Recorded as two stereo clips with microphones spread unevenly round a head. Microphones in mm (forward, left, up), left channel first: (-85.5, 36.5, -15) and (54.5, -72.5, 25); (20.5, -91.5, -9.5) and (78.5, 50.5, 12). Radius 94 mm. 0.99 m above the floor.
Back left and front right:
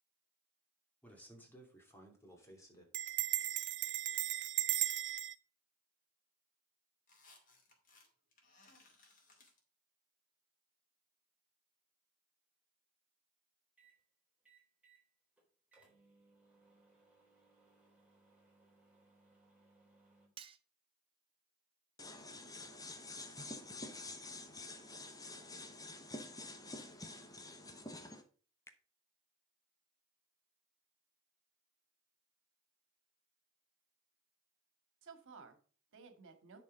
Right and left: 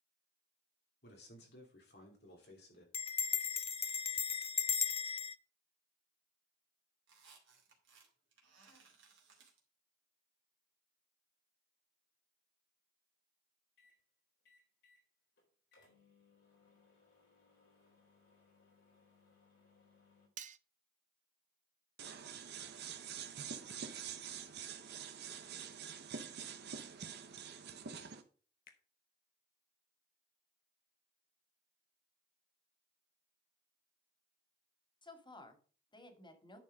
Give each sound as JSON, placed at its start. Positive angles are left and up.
{"t": 1.0, "sound": "a man speaking", "azimuth_deg": -140, "distance_m": 2.5}
{"t": 2.9, "sound": "a bell", "azimuth_deg": -65, "distance_m": 0.5}
{"t": 7.1, "sound": "a squeak", "azimuth_deg": 95, "distance_m": 2.5}
{"t": 13.8, "sound": "a microwave", "azimuth_deg": -120, "distance_m": 3.5}
{"t": 20.4, "sound": "cutlery clinking", "azimuth_deg": 25, "distance_m": 0.5}
{"t": 22.0, "sound": "scissors", "azimuth_deg": 80, "distance_m": 0.8}
{"t": 28.7, "sound": "a finger snap", "azimuth_deg": -145, "distance_m": 0.9}
{"t": 35.0, "sound": "a woman speaking", "azimuth_deg": -55, "distance_m": 1.8}